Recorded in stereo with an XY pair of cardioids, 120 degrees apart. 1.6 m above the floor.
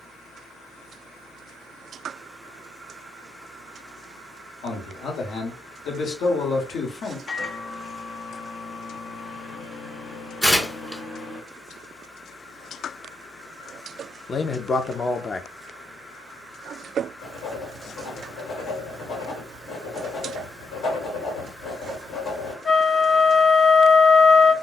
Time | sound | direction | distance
4.6 | a man speaking | 65° left | 1.2 m
7.3 | a microwave | 65° left | 0.8 m
10.4 | tearing paper | straight ahead | 1.2 m
14.3 | a man speaking | 25° left | 0.5 m
17.2 | writing | 70° left | 1.4 m
22.6 | a flute | 25° left | 0.9 m